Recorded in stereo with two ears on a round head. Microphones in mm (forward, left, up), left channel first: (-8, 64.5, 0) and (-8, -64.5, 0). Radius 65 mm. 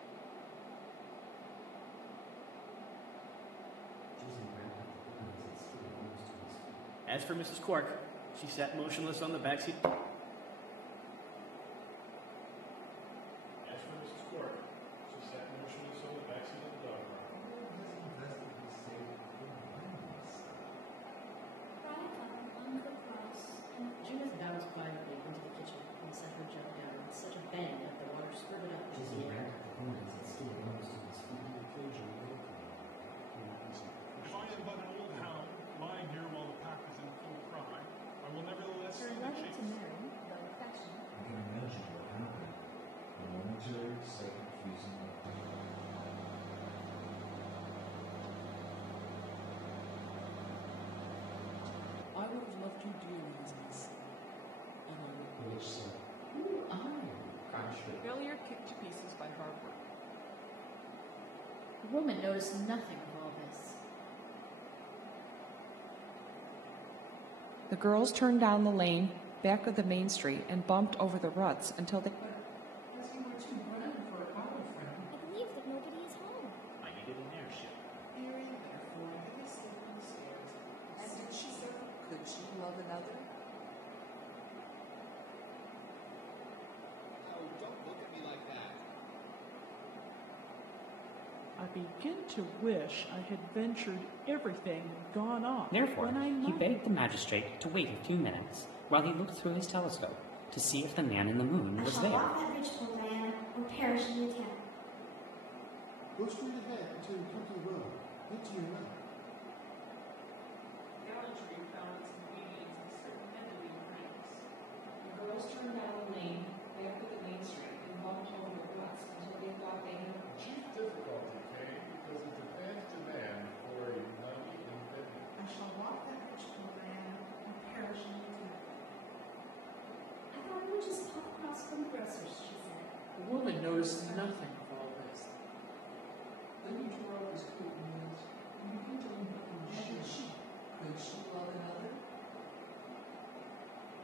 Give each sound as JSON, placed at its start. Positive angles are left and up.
{"t": 4.2, "sound": "a man speaking", "side_deg": 15, "distance_m": 6.5}
{"t": 7.1, "sound": "a man speaking", "side_deg": -15, "distance_m": 1.2}
{"t": 9.8, "sound": "a thud", "side_deg": -25, "distance_m": 1.8}
{"t": 13.6, "sound": "a man speaking", "side_deg": 40, "distance_m": 9.5}
{"t": 17.3, "sound": "a man speaking", "side_deg": 80, "distance_m": 6.0}
{"t": 21.8, "sound": "a woman speaking", "side_deg": 35, "distance_m": 3.0}
{"t": 24.0, "sound": "a woman speaking", "side_deg": 45, "distance_m": 2.5}
{"t": 28.9, "sound": "a man speaking", "side_deg": 40, "distance_m": 7.0}
{"t": 31.4, "sound": "a man speaking", "side_deg": -10, "distance_m": 1.7}
{"t": 34.2, "sound": "a man speaking", "side_deg": -10, "distance_m": 2.0}
{"t": 39.0, "sound": "a woman speaking", "side_deg": 15, "distance_m": 1.1}
{"t": 41.1, "sound": "a man speaking", "side_deg": 45, "distance_m": 6.0}
{"t": 45.2, "sound": "a microwave", "side_deg": -35, "distance_m": 1.0}
{"t": 52.1, "sound": "a woman speaking", "side_deg": 40, "distance_m": 1.1}
{"t": 55.4, "sound": "a man speaking", "side_deg": 45, "distance_m": 3.5}
{"t": 58.0, "sound": "a woman speaking", "side_deg": 10, "distance_m": 1.1}
{"t": 61.8, "sound": "a woman speaking", "side_deg": 10, "distance_m": 1.2}
{"t": 67.7, "sound": "a woman speaking", "side_deg": -25, "distance_m": 0.5}
{"t": 72.2, "sound": "a woman speaking", "side_deg": 40, "distance_m": 4.5}
{"t": 75.1, "sound": "a woman speaking", "side_deg": 35, "distance_m": 0.8}
{"t": 76.8, "sound": "a man speaking", "side_deg": 5, "distance_m": 1.3}
{"t": 78.1, "sound": "a woman speaking", "side_deg": 45, "distance_m": 3.5}
{"t": 81.0, "sound": "a woman speaking", "side_deg": 25, "distance_m": 1.5}
{"t": 87.2, "sound": "a man speaking", "side_deg": 40, "distance_m": 1.5}
{"t": 91.6, "sound": "a woman speaking", "side_deg": -15, "distance_m": 0.6}
{"t": 95.7, "sound": "a man speaking", "side_deg": 40, "distance_m": 0.8}
{"t": 101.8, "sound": "a woman speaking", "side_deg": 50, "distance_m": 4.5}
{"t": 106.2, "sound": "a man speaking", "side_deg": 35, "distance_m": 1.5}
{"t": 111.0, "sound": "a woman speaking", "side_deg": 65, "distance_m": 9.5}
{"t": 115.0, "sound": "a woman speaking", "side_deg": 30, "distance_m": 10.0}
{"t": 120.3, "sound": "a man speaking", "side_deg": 35, "distance_m": 4.5}
{"t": 125.4, "sound": "a woman speaking", "side_deg": 70, "distance_m": 5.0}
{"t": 130.3, "sound": "a woman speaking", "side_deg": 40, "distance_m": 8.5}
{"t": 133.2, "sound": "a woman speaking", "side_deg": -5, "distance_m": 1.8}
{"t": 136.6, "sound": "a woman speaking", "side_deg": 20, "distance_m": 6.5}
{"t": 139.7, "sound": "a woman speaking", "side_deg": 80, "distance_m": 6.0}